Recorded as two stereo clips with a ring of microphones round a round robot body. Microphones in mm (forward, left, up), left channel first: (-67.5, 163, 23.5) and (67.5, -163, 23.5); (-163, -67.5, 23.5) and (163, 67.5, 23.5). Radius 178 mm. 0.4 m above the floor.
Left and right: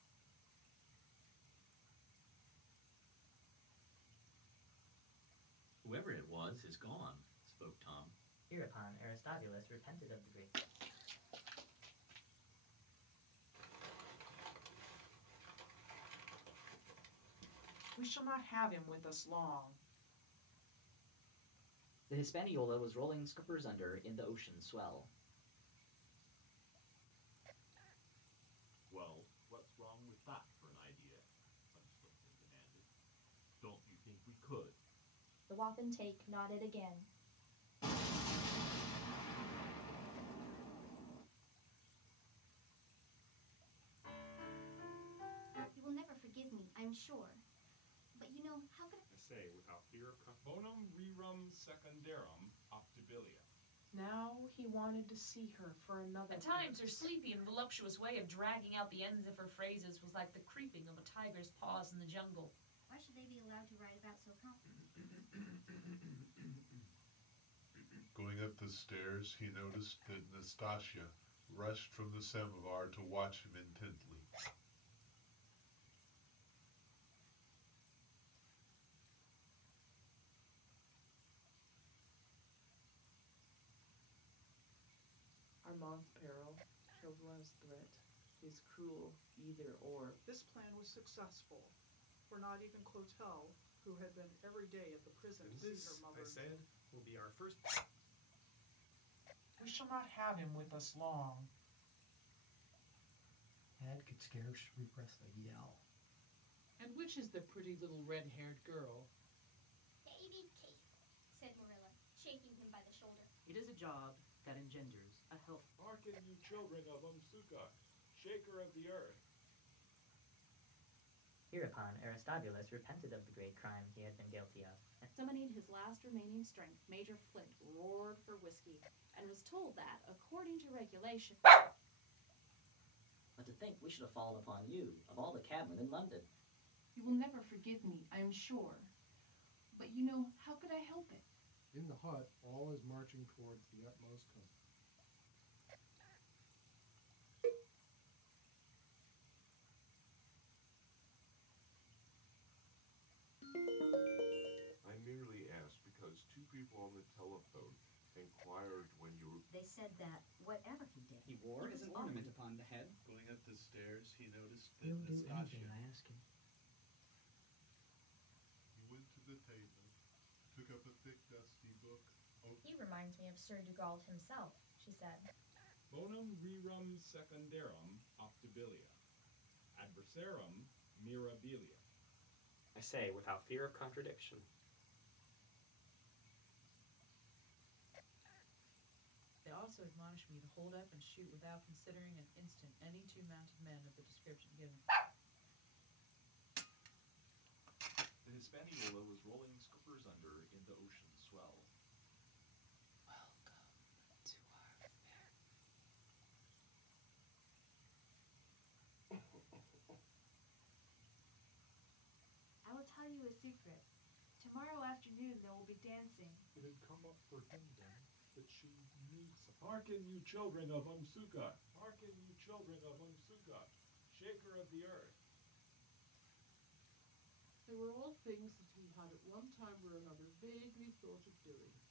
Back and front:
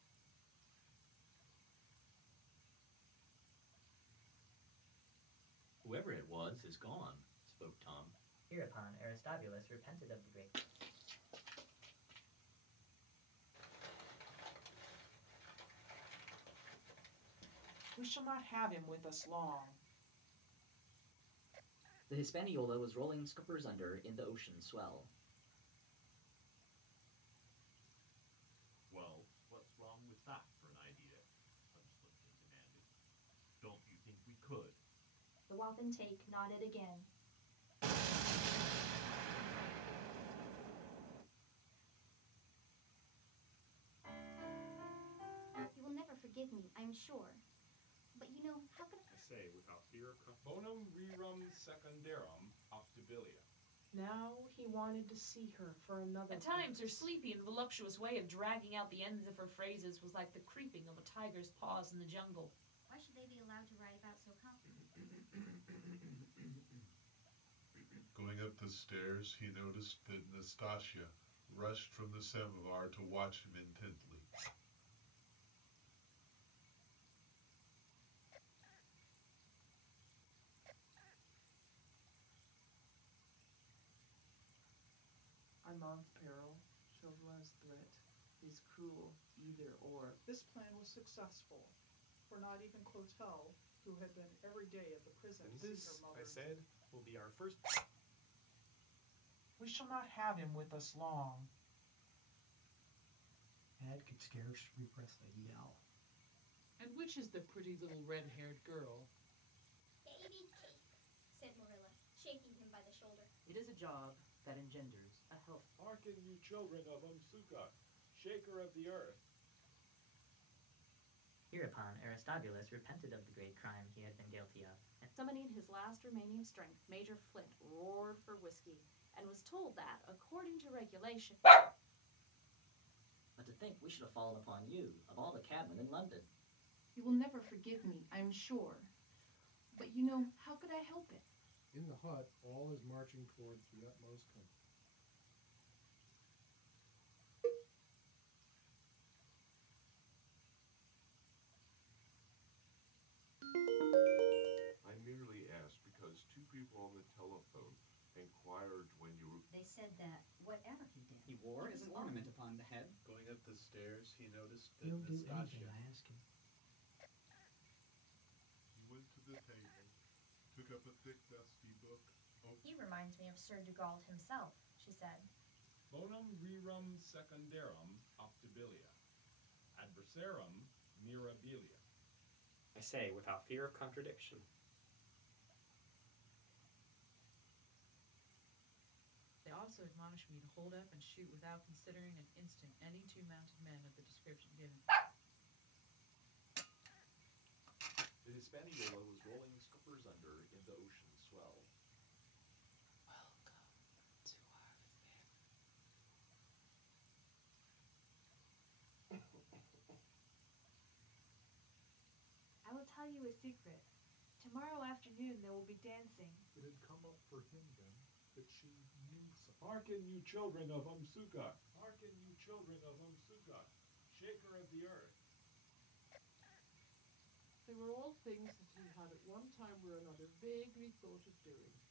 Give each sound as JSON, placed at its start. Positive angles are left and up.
{"t": 5.8, "sound": "a man speaking", "azimuth_deg": -45, "distance_m": 1.1}
{"t": 8.5, "sound": "a man speaking", "azimuth_deg": 80, "distance_m": 1.6}
{"t": 10.5, "sound": "running footsteps", "azimuth_deg": -45, "distance_m": 0.6}
{"t": 13.5, "sound": "crumpling", "azimuth_deg": -100, "distance_m": 1.2}
{"t": 18.0, "sound": "a woman speaking", "azimuth_deg": 80, "distance_m": 1.0}
{"t": 22.1, "sound": "a man speaking", "azimuth_deg": 75, "distance_m": 0.8}
{"t": 28.9, "sound": "a man speaking", "azimuth_deg": 85, "distance_m": 1.7}
{"t": 35.5, "sound": "a woman speaking", "azimuth_deg": -140, "distance_m": 1.0}
{"t": 37.8, "sound": "an explosion", "azimuth_deg": 35, "distance_m": 0.6}
{"t": 44.0, "sound": "a piano", "azimuth_deg": 105, "distance_m": 1.4}
{"t": 45.8, "sound": "a woman speaking", "azimuth_deg": -60, "distance_m": 0.9}
{"t": 49.1, "sound": "a man speaking", "azimuth_deg": 165, "distance_m": 0.9}
{"t": 50.4, "sound": "a man speaking", "azimuth_deg": -65, "distance_m": 1.9}
{"t": 53.9, "sound": "a woman speaking", "azimuth_deg": 70, "distance_m": 1.3}
{"t": 56.3, "sound": "a woman speaking", "azimuth_deg": -40, "distance_m": 1.5}
{"t": 62.9, "sound": "a woman speaking", "azimuth_deg": 70, "distance_m": 1.6}
{"t": 64.6, "sound": "a cough", "azimuth_deg": 100, "distance_m": 1.6}
{"t": 68.2, "sound": "a man speaking", "azimuth_deg": 25, "distance_m": 1.8}
{"t": 74.3, "sound": "a zipper", "azimuth_deg": -25, "distance_m": 1.3}
{"t": 85.6, "sound": "a woman speaking", "azimuth_deg": 25, "distance_m": 1.1}
{"t": 90.3, "sound": "a woman speaking", "azimuth_deg": -105, "distance_m": 1.1}
{"t": 95.4, "sound": "a man speaking", "azimuth_deg": 115, "distance_m": 0.9}
{"t": 97.6, "sound": "a zipper", "azimuth_deg": 55, "distance_m": 0.5}
{"t": 99.6, "sound": "a woman speaking", "azimuth_deg": -70, "distance_m": 1.7}
{"t": 103.8, "sound": "a man speaking", "azimuth_deg": 25, "distance_m": 1.9}
{"t": 106.8, "sound": "a woman speaking", "azimuth_deg": -20, "distance_m": 0.9}
{"t": 110.0, "sound": "a woman speaking", "azimuth_deg": -50, "distance_m": 1.5}
{"t": 113.5, "sound": "a woman speaking", "azimuth_deg": 100, "distance_m": 1.2}
{"t": 115.8, "sound": "a man speaking", "azimuth_deg": 65, "distance_m": 1.3}
{"t": 121.5, "sound": "a man speaking", "azimuth_deg": 10, "distance_m": 1.0}
{"t": 125.2, "sound": "a woman speaking", "azimuth_deg": -70, "distance_m": 0.8}
{"t": 131.4, "sound": "a dog barking", "azimuth_deg": -85, "distance_m": 0.7}
{"t": 133.4, "sound": "a man speaking", "azimuth_deg": 25, "distance_m": 1.3}
{"t": 137.0, "sound": "a woman speaking", "azimuth_deg": -70, "distance_m": 1.3}
{"t": 141.7, "sound": "a man speaking", "azimuth_deg": 155, "distance_m": 0.9}
{"t": 147.4, "sound": "a cowbell", "azimuth_deg": -60, "distance_m": 0.7}
{"t": 153.4, "sound": "a ringtone", "azimuth_deg": 40, "distance_m": 0.5}
{"t": 154.8, "sound": "a man speaking", "azimuth_deg": -20, "distance_m": 1.3}
{"t": 159.5, "sound": "a woman speaking", "azimuth_deg": 85, "distance_m": 1.6}
{"t": 161.3, "sound": "a man speaking", "azimuth_deg": -30, "distance_m": 0.9}
{"t": 163.1, "sound": "a man speaking", "azimuth_deg": -65, "distance_m": 1.6}
{"t": 164.8, "sound": "a man speaking", "azimuth_deg": -10, "distance_m": 1.6}
{"t": 168.8, "sound": "a man speaking", "azimuth_deg": -115, "distance_m": 1.8}
{"t": 172.6, "sound": "a woman speaking", "azimuth_deg": 0, "distance_m": 1.3}
{"t": 175.9, "sound": "a man speaking", "azimuth_deg": -10, "distance_m": 1.7}
{"t": 182.8, "sound": "a man speaking", "azimuth_deg": 55, "distance_m": 0.9}
{"t": 189.4, "sound": "a woman speaking", "azimuth_deg": -25, "distance_m": 1.2}
{"t": 194.9, "sound": "a dog barking", "azimuth_deg": 15, "distance_m": 1.3}
{"t": 196.6, "sound": "a camera shutter", "azimuth_deg": -30, "distance_m": 0.7}
{"t": 198.2, "sound": "a man speaking", "azimuth_deg": -55, "distance_m": 1.8}
{"t": 203.1, "sound": "whispering", "azimuth_deg": -115, "distance_m": 0.7}
{"t": 209.1, "sound": "a cough", "azimuth_deg": 20, "distance_m": 1.3}
{"t": 212.6, "sound": "a woman speaking", "azimuth_deg": 120, "distance_m": 1.1}
{"t": 216.6, "sound": "a man speaking", "azimuth_deg": -95, "distance_m": 1.2}
{"t": 219.6, "sound": "a man speaking", "azimuth_deg": -35, "distance_m": 0.9}
{"t": 221.7, "sound": "a man speaking", "azimuth_deg": -130, "distance_m": 1.7}
{"t": 227.7, "sound": "a woman speaking", "azimuth_deg": -60, "distance_m": 0.8}